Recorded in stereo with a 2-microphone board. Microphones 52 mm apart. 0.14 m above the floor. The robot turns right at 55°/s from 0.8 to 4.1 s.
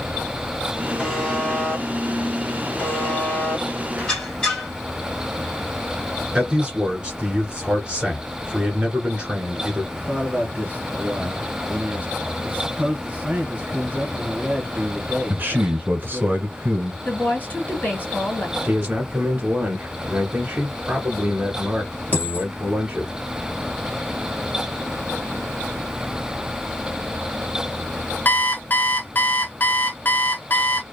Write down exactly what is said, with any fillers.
At these words, the youth's heart sank, for he had never been trained either. I thought about this a while. When you're supposed to scientist comes up in the lead during the day. She's what the slide of whom? The boys took the baseball lesson. She has not come into lunch, and I think she probably met Mark and went for lunches.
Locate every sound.
1.0 s a buzzer: 5° right, 2 m; by 3.6 s 140° left, 2 m
4.0 s a squeak: 25° left (ahead or behind), 1.9 m; by 4.7 s 20° left (ahead or behind), 1.9 m
6.3 s a man speaking: 20° right (ahead or behind), 1.2 m
9.9 s a man speaking: 20° right (ahead or behind), 1.6 m
15.3 s a man speaking: 40° right (ahead or behind), 1.3 m
17.1 s a woman speaking: 35° left (ahead or behind), 1.9 m
18.6 s a man speaking: 20° right (ahead or behind), 1.2 m
22.1 s a dropped coin: 35° left (ahead or behind), 1.6 m
28.2 s an alarm clock: 40° left (ahead or behind), 0.6 m